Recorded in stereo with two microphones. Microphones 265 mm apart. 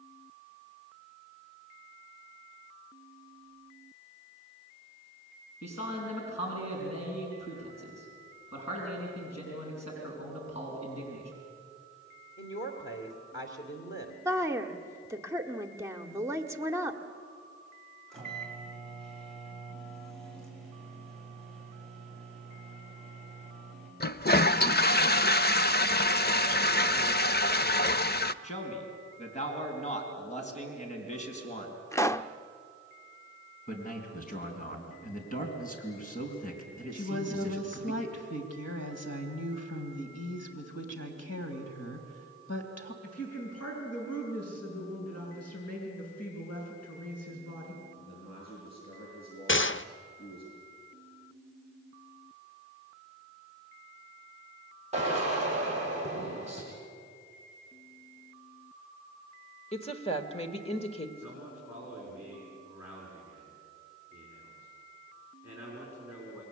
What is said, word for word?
She saw in them a comedy of naive pretenses, but hardly anything genuine except her own appalled indignation. In your place, I should enlist. Fire! The curtain went down, the lights went up. Show me that thou art not a lusting and ambitious one. But night was drawing on, and the darkness grew so thick that it she seemed was as of if a slight be... figure, as I knew from the ease with which I carried her, but t- if you can pardon the rudeness of the wounded officer making a feeble effort to raise his body. When the Kaiser discovered his loss, he was... Its effect may be indicated. Someone's following me around again, he announced. And I want to know what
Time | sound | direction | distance
5.6 | a man speaking | 75° left (ahead or behind) | 5.5 m
12.4 | a woman speaking | 45° left (ahead or behind) | 1.9 m
14.2 | a woman speaking | 10° right (ahead or behind) | 1.3 m
18.1 | a microwave | centre (ahead or behind) | 6.5 m
24.0 | a toilet flushing | 40° left (ahead or behind) | 0.5 m
28.4 | a man speaking | 25° left (ahead or behind) | 4 m
31.9 | a pop | 10° left (ahead or behind) | 0.5 m
33.7 | a man speaking | 30° left (ahead or behind) | 4 m
36.9 | a woman speaking | 70° left (ahead or behind) | 2.5 m
43.0 | a woman speaking | 70° left (ahead or behind) | 7 m
48.0 | a man speaking | 80° left | 6.5 m
49.5 | a gunshot | 50° left (ahead or behind) | 0.5 m
54.9 | a drill | 25° right (ahead or behind) | 7.5 m
59.7 | a woman speaking | 20° left (ahead or behind) | 1.9 m
61.2 | a man speaking | 10° right (ahead or behind) | 6 m